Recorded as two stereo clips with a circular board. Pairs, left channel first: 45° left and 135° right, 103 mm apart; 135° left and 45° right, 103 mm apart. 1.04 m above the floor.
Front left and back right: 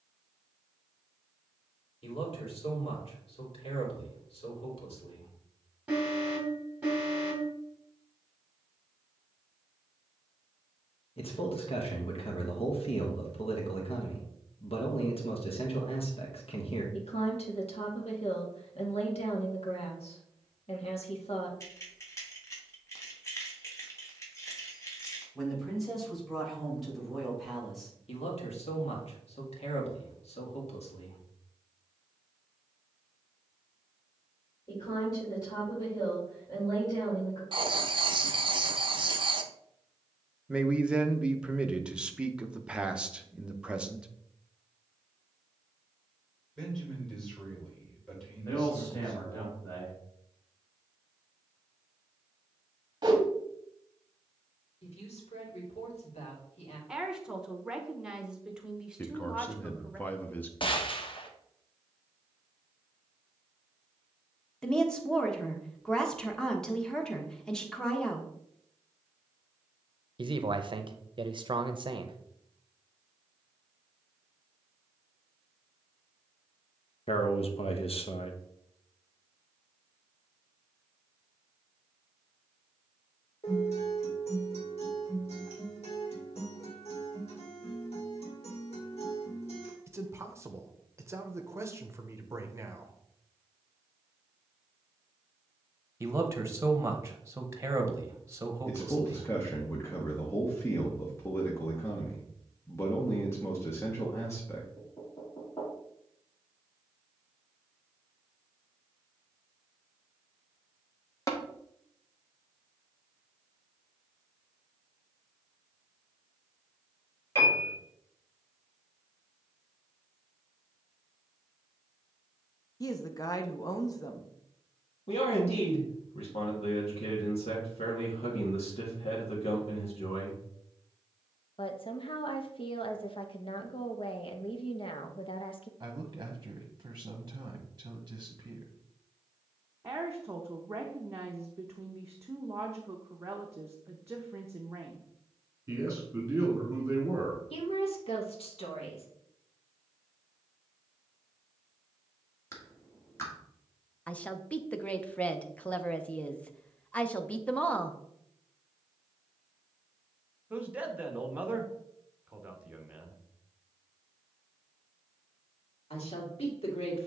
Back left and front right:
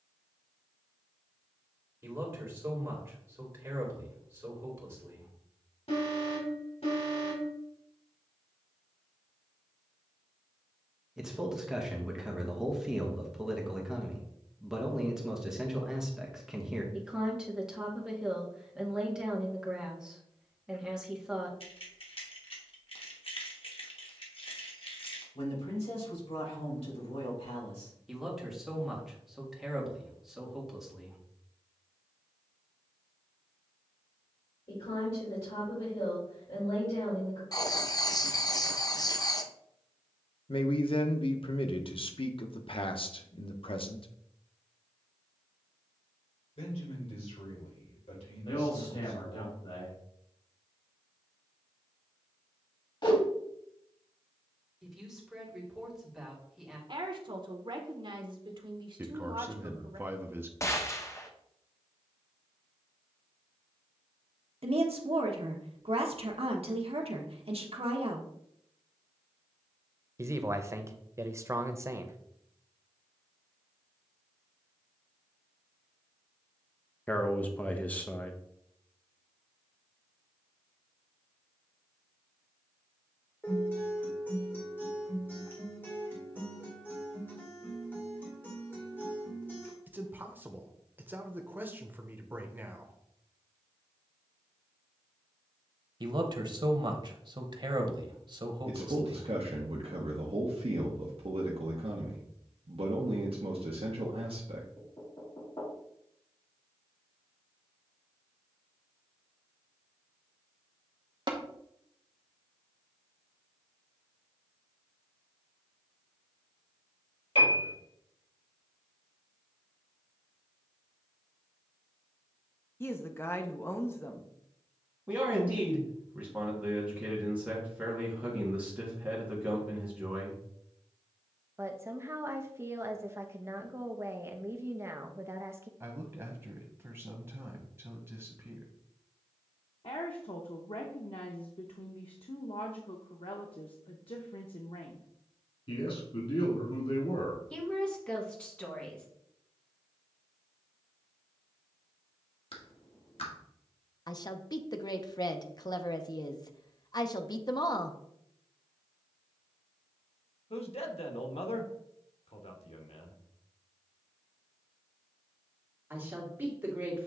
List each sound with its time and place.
2.0 s a man speaking: 25° left, 2.5 m
5.9 s an alarm: 145° left, 3.5 m
11.2 s a man speaking: 40° left, 1.2 m
16.9 s a woman speaking: 40° left, 1.7 m
21.6 s keys jangling: 105° left, 1.3 m
25.4 s a man speaking: 135° left, 3.5 m
28.1 s a man speaking: 40° left, 1.9 m
34.7 s a woman speaking: 105° left, 3.5 m
37.5 s writing: 175° right, 0.5 m
40.5 s a man speaking: 145° left, 0.7 m
46.6 s a man speaking: 130° left, 3.5 m
48.5 s a man speaking: 110° left, 3.5 m
53.0 s a whoosh: 175° left, 1.0 m
54.8 s a woman speaking: 45° left, 2 m
56.9 s a woman speaking: 55° right, 1.0 m
59.0 s a man speaking: 10° right, 0.6 m
60.6 s a gunshot: 75° left, 0.8 m
64.6 s a woman speaking: 40° right, 1.0 m
70.2 s a man speaking: 105° right, 0.6 m
77.1 s a man speaking: 60° left, 0.9 m
83.4 s a guitar: 65° left, 2 m
89.9 s a man speaking: 100° right, 0.8 m
96.0 s a man speaking: 75° right, 1.0 m
98.7 s a man speaking: 20° right, 0.9 m
104.8 s knocking: 90° left, 2.5 m
111.3 s tapping: 10° right, 1.0 m
117.3 s a piano: 105° left, 3.5 m
122.8 s a woman speaking: 80° left, 0.7 m
125.1 s a man speaking: 30° left, 1.5 m
131.6 s a woman speaking: 20° left, 0.8 m
135.8 s a man speaking: 100° right, 0.9 m
139.8 s a woman speaking: 160° left, 0.7 m
145.7 s a man speaking: 155° left, 2 m
147.5 s a woman speaking: 55° left, 1.8 m
152.5 s a clap: 110° left, 1.5 m
154.1 s a woman speaking: 115° left, 0.6 m
160.5 s a man speaking: 150° left, 1.1 m
165.9 s a woman speaking: 25° left, 2 m